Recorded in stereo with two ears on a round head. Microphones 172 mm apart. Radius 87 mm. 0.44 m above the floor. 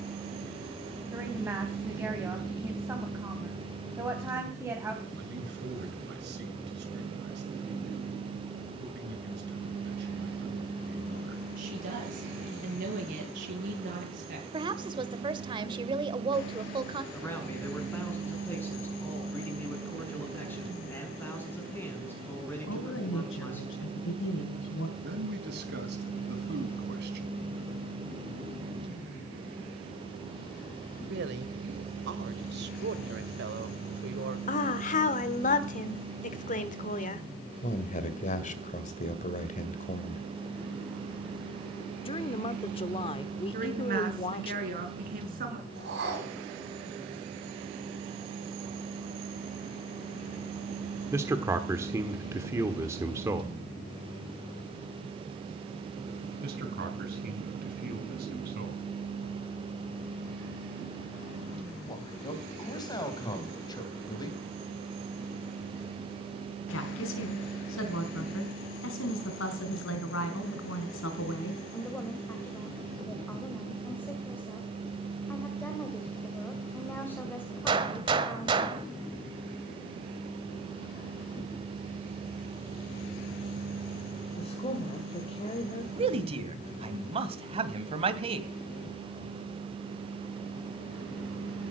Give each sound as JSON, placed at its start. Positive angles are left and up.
{"t": 1.1, "sound": "a woman speaking", "side_deg": -15, "distance_m": 2.5}
{"t": 5.2, "sound": "a man speaking", "side_deg": -60, "distance_m": 7.0}
{"t": 11.6, "sound": "a woman speaking", "side_deg": -45, "distance_m": 8.0}
{"t": 14.5, "sound": "a woman speaking", "side_deg": -25, "distance_m": 1.3}
{"t": 17.1, "sound": "a man speaking", "side_deg": 10, "distance_m": 6.0}
{"t": 22.7, "sound": "a woman speaking", "side_deg": 75, "distance_m": 3.5}
{"t": 25.0, "sound": "a man speaking", "side_deg": -55, "distance_m": 4.0}
{"t": 30.9, "sound": "a woman speaking", "side_deg": -60, "distance_m": 1.7}
{"t": 34.5, "sound": "a woman speaking", "side_deg": 40, "distance_m": 1.6}
{"t": 37.6, "sound": "a man speaking", "side_deg": 40, "distance_m": 2.0}
{"t": 42.0, "sound": "a woman speaking", "side_deg": 30, "distance_m": 0.9}
{"t": 43.5, "sound": "a woman speaking", "side_deg": -50, "distance_m": 4.5}
{"t": 45.8, "sound": "a whoosh", "side_deg": -60, "distance_m": 7.5}
{"t": 51.1, "sound": "a man speaking", "side_deg": -15, "distance_m": 1.3}
{"t": 56.4, "sound": "a man speaking", "side_deg": -55, "distance_m": 5.0}
{"t": 61.9, "sound": "a man speaking", "side_deg": 20, "distance_m": 3.5}
{"t": 66.7, "sound": "a woman speaking", "side_deg": 75, "distance_m": 4.0}
{"t": 71.7, "sound": "a woman speaking", "side_deg": 10, "distance_m": 2.0}
{"t": 77.7, "sound": "a gunshot", "side_deg": -25, "distance_m": 1.8}
{"t": 84.4, "sound": "a woman speaking", "side_deg": 35, "distance_m": 1.8}
{"t": 86.0, "sound": "a man speaking", "side_deg": -30, "distance_m": 2.0}